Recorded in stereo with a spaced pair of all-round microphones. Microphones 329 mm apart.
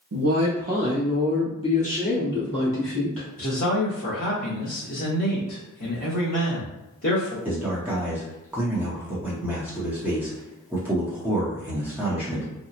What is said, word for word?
Why pine or be ashamed of my defeat? Desire for happiness is innate in every man. Therefore, his dark eyes, glaring out of the white mask of his face, were full of horror and astonishment.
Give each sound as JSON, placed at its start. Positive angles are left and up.
{"t": 0.1, "sound": "a woman speaking", "side_deg": -55, "distance_m": 0.6}
{"t": 3.4, "sound": "a man speaking", "side_deg": 50, "distance_m": 1.1}
{"t": 7.5, "sound": "a man speaking", "side_deg": -5, "distance_m": 0.9}